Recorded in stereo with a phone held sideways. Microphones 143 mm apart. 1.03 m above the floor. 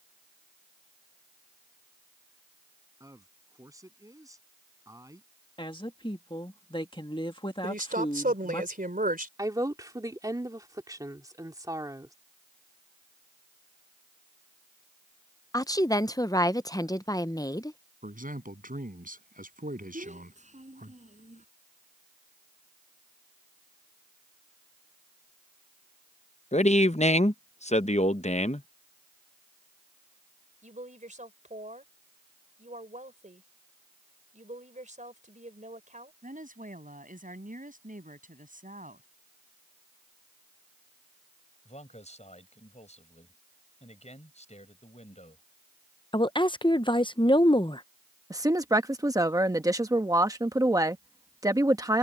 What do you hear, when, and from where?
3.0 s a man speaking: 20° right (ahead or behind)
5.6 s a woman speaking: 35° left (ahead or behind)
7.6 s a woman speaking: 85° right
9.4 s a woman speaking: 25° right (ahead or behind)
15.5 s a woman speaking: 25° left (ahead or behind)
18.0 s a man speaking: 80° right
19.9 s a child speaking: 55° right (ahead or behind)
26.5 s a man speaking: 55° left (ahead or behind)
30.6 s a woman speaking: 60° right (ahead or behind)
36.2 s a woman speaking: 70° right (ahead or behind)
41.6 s a man speaking: 55° left (ahead or behind)
46.1 s a woman speaking: 35° left (ahead or behind)
48.3 s a woman speaking: 25° right (ahead or behind)